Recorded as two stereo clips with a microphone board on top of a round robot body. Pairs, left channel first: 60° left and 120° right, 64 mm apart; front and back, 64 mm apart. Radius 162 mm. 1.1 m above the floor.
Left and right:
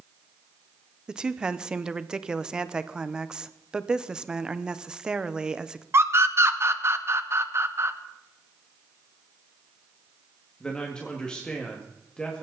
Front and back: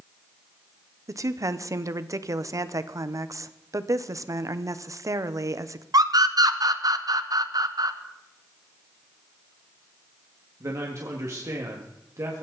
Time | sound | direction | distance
1.1 | a woman speaking | 165° left | 1.0 m
5.9 | a scream | 165° right | 1.5 m
10.6 | a man speaking | 140° left | 2 m